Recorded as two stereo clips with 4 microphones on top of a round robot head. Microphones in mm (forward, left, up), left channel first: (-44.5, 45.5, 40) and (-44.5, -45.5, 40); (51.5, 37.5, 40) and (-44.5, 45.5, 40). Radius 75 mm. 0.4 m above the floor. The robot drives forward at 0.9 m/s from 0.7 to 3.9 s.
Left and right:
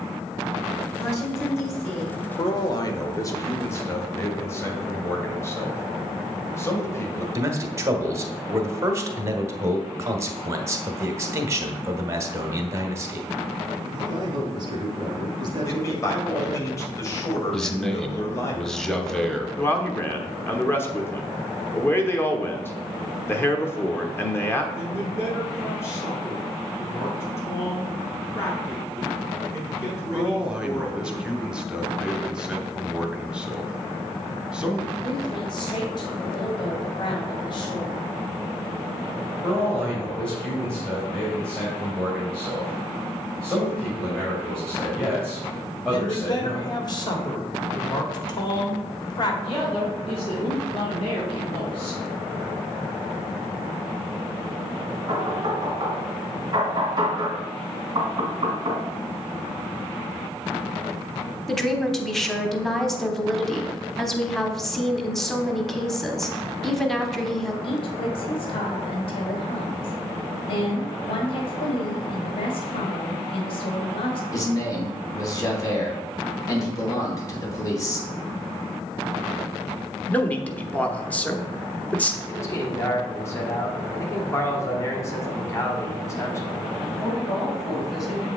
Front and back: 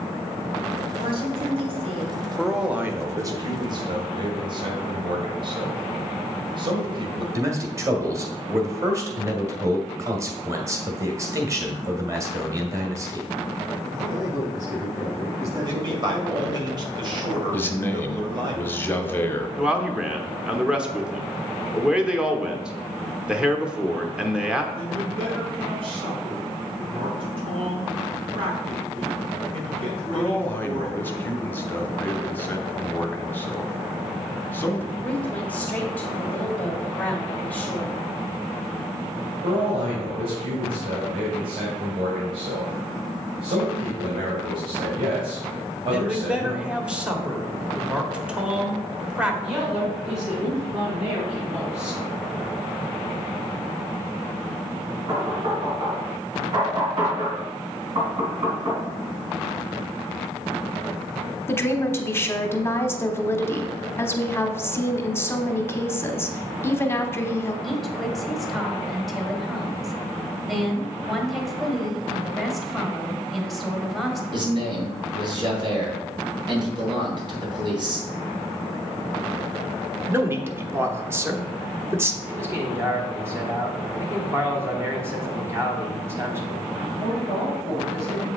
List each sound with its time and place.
1.0 s a woman speaking: 145° left, 3 m; by 2.2 s 155° left, 4 m
2.4 s a man speaking: 85° left, 1.1 m; by 7.2 s 145° left, 1.7 m
7.3 s a man speaking: 135° right, 1.4 m
13.8 s a man speaking: 125° right, 2.5 m
15.7 s a man speaking: 140° left, 2 m
17.5 s a man speaking: 15° left, 0.9 m
19.6 s a man speaking: 105° left, 1.1 m
24.7 s a man speaking: 150° left, 4 m
30.1 s a man speaking: 25° right, 0.8 m
35.0 s a woman speaking: 65° left, 1.8 m
39.4 s a man speaking: 170° left, 2.5 m
45.9 s a man speaking: 100° left, 1.6 m
49.4 s a woman speaking: 115° left, 3.5 m
55.1 s knocking: 130° right, 2 m
61.5 s a woman speaking: 5° left, 0.9 m
67.6 s a woman speaking: 85° left, 1.9 m
74.3 s a man speaking: 140° left, 3 m
80.1 s a man speaking: 145° left, 1.0 m
82.3 s a man speaking: 125° left, 1.8 m
86.8 s a woman speaking: straight behind, 4 m